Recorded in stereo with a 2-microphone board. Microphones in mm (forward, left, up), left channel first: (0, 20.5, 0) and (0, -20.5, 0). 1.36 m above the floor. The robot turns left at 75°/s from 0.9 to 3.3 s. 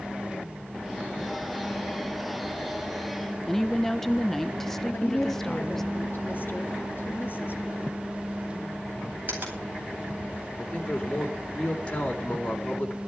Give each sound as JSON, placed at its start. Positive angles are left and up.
{"t": 3.5, "sound": "a woman speaking", "side_deg": 5, "distance_m": 1.0}
{"t": 4.9, "sound": "a woman speaking", "side_deg": 55, "distance_m": 3.5}
{"t": 9.3, "sound": "a finger snap", "side_deg": -45, "distance_m": 10.0}
{"t": 10.6, "sound": "a man speaking", "side_deg": 30, "distance_m": 4.5}